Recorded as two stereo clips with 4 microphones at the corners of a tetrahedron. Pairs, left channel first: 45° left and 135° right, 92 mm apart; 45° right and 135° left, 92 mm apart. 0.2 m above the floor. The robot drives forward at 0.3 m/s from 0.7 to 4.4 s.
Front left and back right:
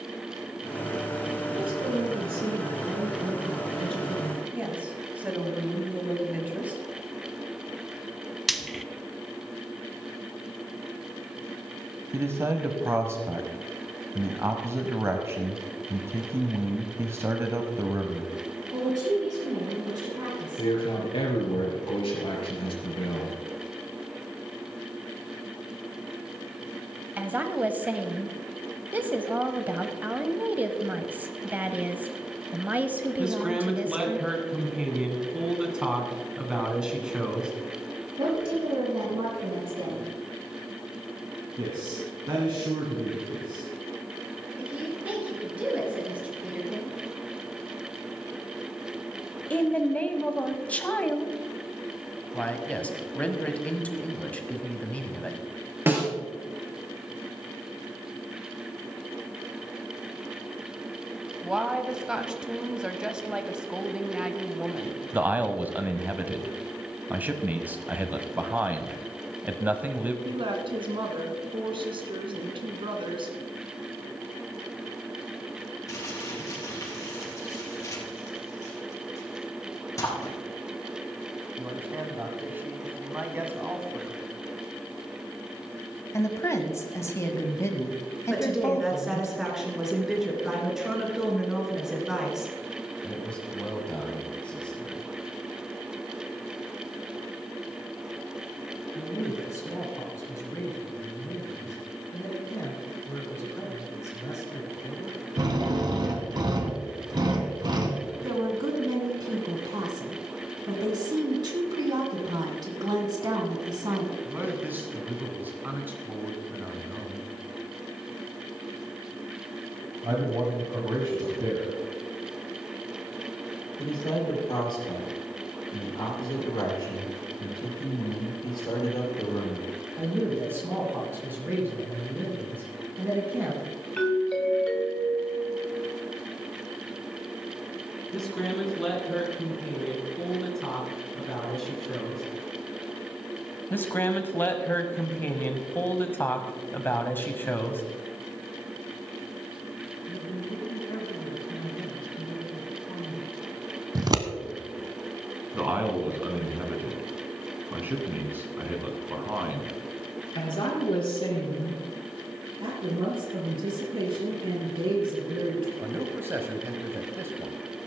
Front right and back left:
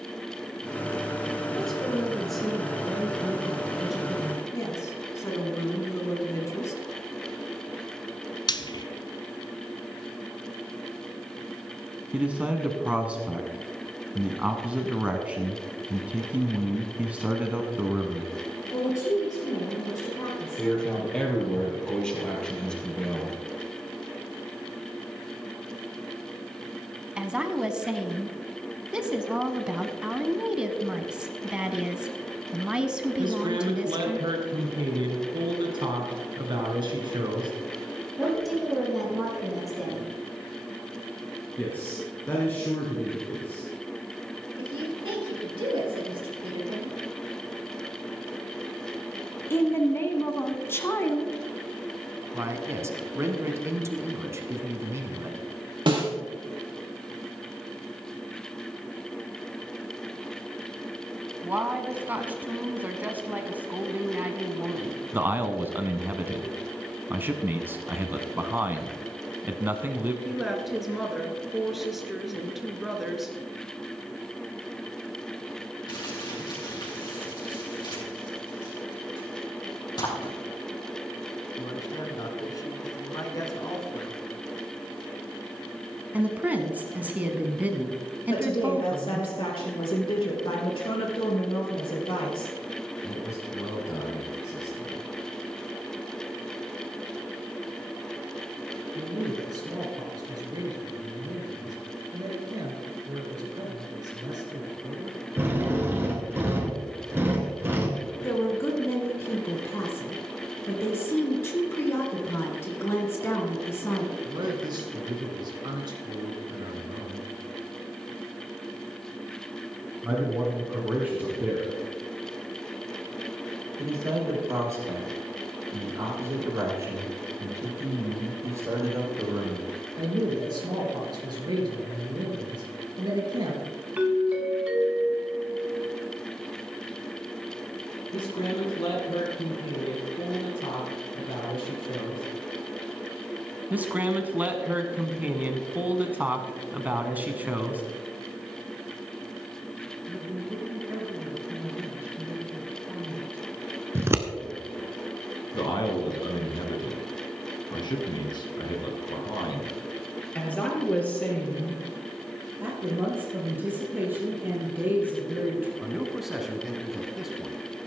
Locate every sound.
1.5 s a woman speaking: 130° right, 3.5 m; by 4.4 s 140° right, 4 m
4.5 s a woman speaking: 70° right, 1.8 m
8.5 s frying: 45° right, 0.7 m
12.1 s a man speaking: 165° right, 1.1 m
18.7 s a woman speaking: 95° right, 3.5 m
20.6 s a man speaking: 35° left, 3.5 m
27.2 s a woman speaking: 165° right, 1.0 m
33.2 s a man speaking: 145° left, 2.5 m
38.2 s a woman speaking: 135° right, 5 m
41.6 s a man speaking: 110° right, 2 m
44.6 s a woman speaking: 150° left, 3.5 m
49.5 s a woman speaking: 15° right, 1.1 m
52.3 s a man speaking: 110° left, 1.4 m
55.9 s a snare drum: 160° left, 3.5 m
61.4 s a woman speaking: 160° left, 1.1 m
65.1 s a man speaking: 175° left, 1.0 m
70.2 s a woman speaking: 140° right, 2 m
75.9 s crumpling: 5° right, 4.5 m
81.6 s a man speaking: 70° right, 1.8 m
86.1 s a woman speaking: 75° left, 1.5 m
88.3 s a woman speaking: 50° right, 4 m
93.0 s a man speaking: 20° right, 1.8 m
98.9 s a man speaking: 100° left, 3 m
105.4 s a drill: 165° right, 1.6 m
108.2 s a woman speaking: 105° right, 2.5 m
114.2 s a man speaking: 160° left, 2 m
120.0 s a man speaking: 165° right, 2 m
123.8 s a man speaking: 80° left, 5 m
130.0 s a man speaking: 165° left, 3.5 m
134.0 s a doorbell: 100° left, 1.4 m
138.1 s a man speaking: 40° right, 3.5 m
143.7 s a man speaking: 85° left, 1.3 m
150.1 s a woman speaking: 70° left, 3.5 m
153.9 s scissors: 170° right, 0.8 m
155.5 s a man speaking: 70° right, 2 m
160.3 s a woman speaking: 25° left, 3.5 m
162.6 s a woman speaking: 155° right, 4.5 m
165.8 s a man speaking: 145° right, 1.0 m